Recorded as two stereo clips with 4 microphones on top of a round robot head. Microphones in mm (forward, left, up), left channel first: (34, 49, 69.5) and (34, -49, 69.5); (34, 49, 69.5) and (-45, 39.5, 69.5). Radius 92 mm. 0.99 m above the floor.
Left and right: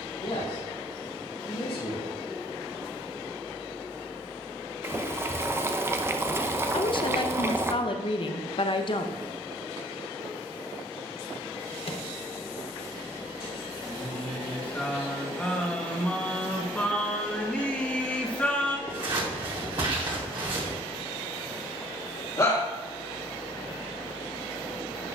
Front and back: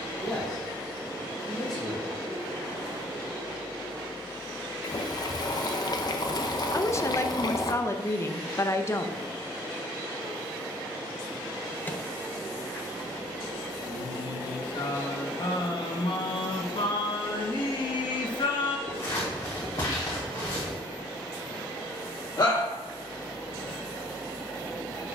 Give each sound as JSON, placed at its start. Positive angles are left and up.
{"t": 0.2, "sound": "a man speaking", "azimuth_deg": 90, "distance_m": 4.0}
{"t": 4.8, "sound": "boiling", "azimuth_deg": -25, "distance_m": 0.8}
{"t": 6.7, "sound": "a woman speaking", "azimuth_deg": 60, "distance_m": 0.8}
{"t": 11.8, "sound": "a microwave", "azimuth_deg": 75, "distance_m": 1.0}
{"t": 13.8, "sound": "singing", "azimuth_deg": 15, "distance_m": 1.3}
{"t": 18.9, "sound": "scissors", "azimuth_deg": -55, "distance_m": 3.0}
{"t": 22.4, "sound": "a shout", "azimuth_deg": 40, "distance_m": 2.0}